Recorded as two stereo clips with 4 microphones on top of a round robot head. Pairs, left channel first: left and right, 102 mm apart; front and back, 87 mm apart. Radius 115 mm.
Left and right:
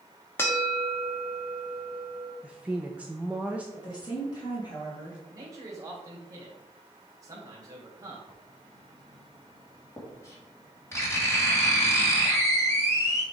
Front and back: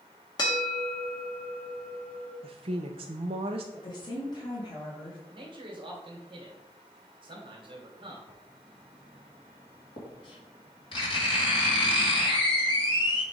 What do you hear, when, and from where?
0.4 s a bell: 30° left, 1.1 m
2.4 s a woman speaking: 170° right, 0.5 m
3.7 s a woman speaking: 40° left, 2 m
5.3 s a man speaking: 150° right, 2 m
8.3 s writing: 25° left, 2.5 m